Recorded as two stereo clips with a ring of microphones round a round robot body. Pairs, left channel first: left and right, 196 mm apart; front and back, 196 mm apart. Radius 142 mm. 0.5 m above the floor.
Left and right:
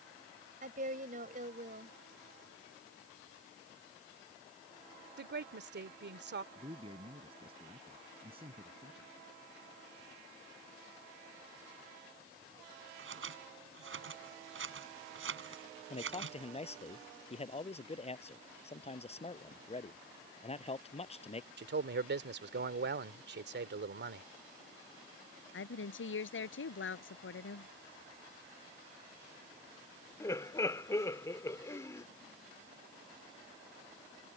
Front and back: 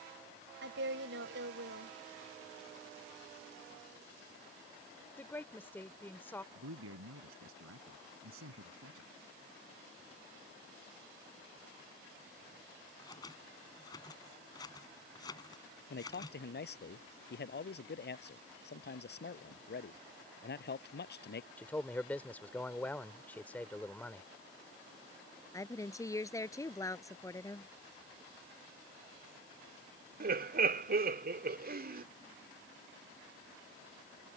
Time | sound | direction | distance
0.6 | a woman speaking | 145° right | ?
5.2 | a woman speaking | 80° right | ?
6.5 | a man speaking | 160° right | ?
13.0 | scissors | 75° right | ?
15.9 | a man speaking | 30° left | ?
21.6 | a man speaking | 85° right | ?
25.5 | a woman speaking | 75° left | ?
30.2 | laughter | 165° left | ?